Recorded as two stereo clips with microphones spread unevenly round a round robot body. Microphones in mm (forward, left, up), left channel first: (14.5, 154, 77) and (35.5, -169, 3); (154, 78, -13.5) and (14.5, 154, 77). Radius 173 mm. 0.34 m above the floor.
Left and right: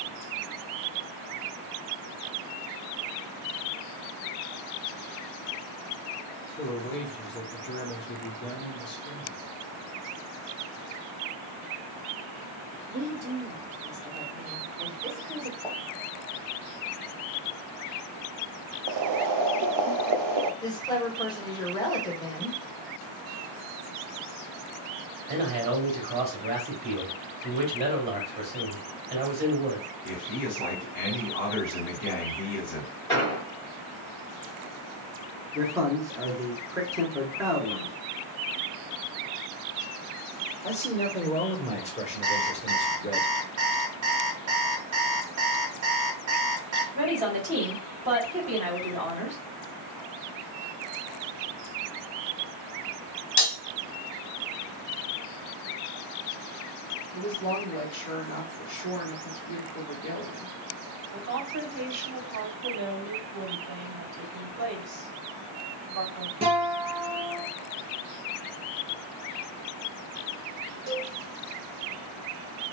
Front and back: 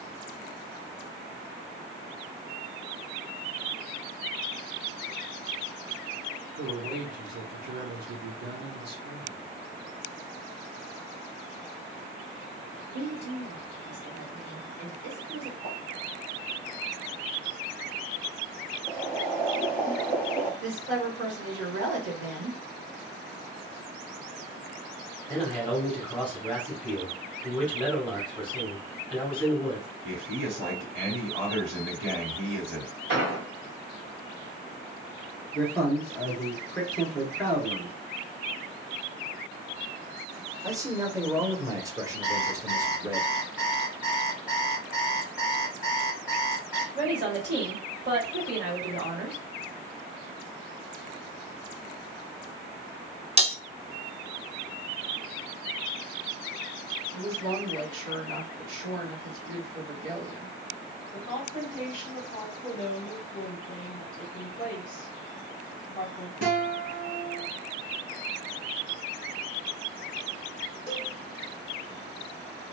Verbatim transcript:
There were wages that the Germans would be done in the spring. Indeed, Mister Buckingham, and this proves a point. This clever person is your relative, then? Then I had only to cross a grassy field in which meadowlarks were singing, and I was in the wood. If he is like any others in the gang, he isn't. Your funds are the quick-tempered, proud one. I see nothing wrong with my expression of interest in Mister Red. Reddy's on the team, but Hippie and I will do the honors. It was Longwood, sure enough, but shorn of his youthful regalia. The confrontation with Hardquanonne with Gwynplaine had taken place. Garfunkel.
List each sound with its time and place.
6.6 s a man speaking: 140° left, 0.9 m
12.9 s a woman speaking: 110° right, 1.7 m
15.6 s a pop: 175° right, 1.1 m
18.9 s boiling: 100° right, 0.5 m
20.6 s a woman speaking: straight behind, 1.1 m
25.3 s a man speaking: 70° right, 1.8 m
30.0 s a man speaking: 150° left, 2 m
33.1 s an explosion: 175° right, 1.9 m
35.5 s a man speaking: 35° right, 1.7 m
40.6 s a man speaking: 20° left, 1.0 m
42.2 s an alarm clock: 110° right, 1.1 m
46.9 s a woman speaking: 135° right, 2 m
53.4 s breaking glass: 80° left, 0.9 m
57.1 s a woman speaking: 165° left, 1.6 m
61.1 s a woman speaking: 65° right, 1.7 m
66.4 s a guitar: 155° right, 0.8 m
70.9 s a cowbell: 125° right, 2 m